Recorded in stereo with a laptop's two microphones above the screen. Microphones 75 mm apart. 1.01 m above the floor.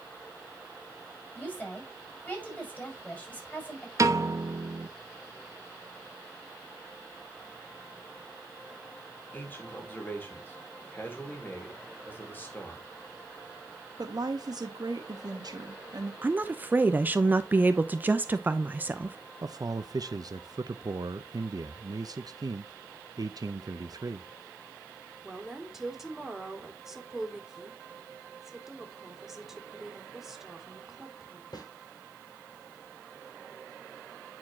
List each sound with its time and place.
1.4 s a woman speaking: 25° left (ahead or behind), 5.5 m
4.0 s a piano: 45° right (ahead or behind), 0.5 m
9.3 s a man speaking: 25° left (ahead or behind), 2 m
14.0 s a woman speaking: 60° right (ahead or behind), 1.7 m
16.2 s a woman speaking: 25° right (ahead or behind), 0.7 m
19.4 s a man speaking: 55° right (ahead or behind), 0.7 m
25.2 s a woman speaking: 5° right (ahead or behind), 2.5 m
31.5 s a snare drum: 60° left (ahead or behind), 2.0 m